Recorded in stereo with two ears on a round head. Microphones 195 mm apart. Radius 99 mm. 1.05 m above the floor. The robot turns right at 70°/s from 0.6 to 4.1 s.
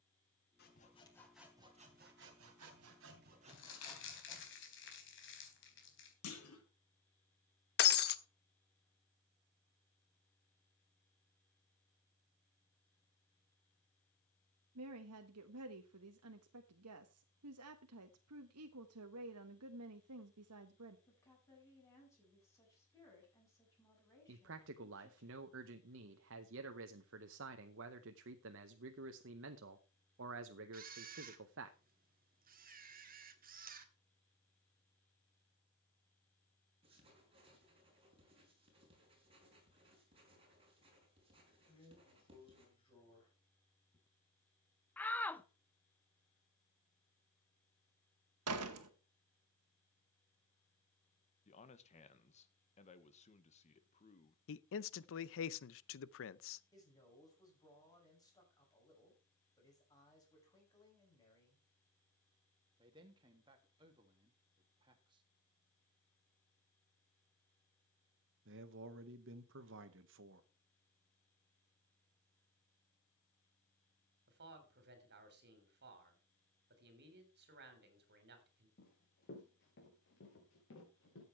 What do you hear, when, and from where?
0.6 s sawing: 130° left, 3.5 m; by 4.5 s 15° left, 3.5 m
3.5 s crumpling: 75° left (ahead or behind), 4 m; by 6.1 s 60° left (ahead or behind), 4 m
6.2 s a clunk: 70° left (ahead or behind), 3 m
7.8 s breaking glass: 50° left (ahead or behind), 0.8 m
14.8 s a woman speaking: 75° right (ahead or behind), 0.9 m
21.1 s a woman speaking: 15° left (ahead or behind), 8.5 m
24.3 s a man speaking: 60° right (ahead or behind), 0.8 m
30.7 s a camera shutter: 45° right (ahead or behind), 1.6 m
36.8 s writing: 25° right (ahead or behind), 5 m
41.7 s a drawer: 20° left (ahead or behind), 8 m
45.0 s a shout: 10° left (ahead or behind), 0.7 m
48.5 s a door slam: 85° right, 1.6 m
51.5 s a man speaking: 30° left (ahead or behind), 1.2 m
54.5 s a man speaking: 65° left (ahead or behind), 0.6 m
56.7 s a man speaking: 20° left (ahead or behind), 7 m
62.8 s a man speaking: 20° right (ahead or behind), 1.7 m
68.5 s a man speaking: 60° right (ahead or behind), 1.2 m
74.3 s a man speaking: 55° right (ahead or behind), 3.5 m
78.8 s running footsteps: 45° left (ahead or behind), 3.5 m; by 81.2 s 65° left (ahead or behind), 5 m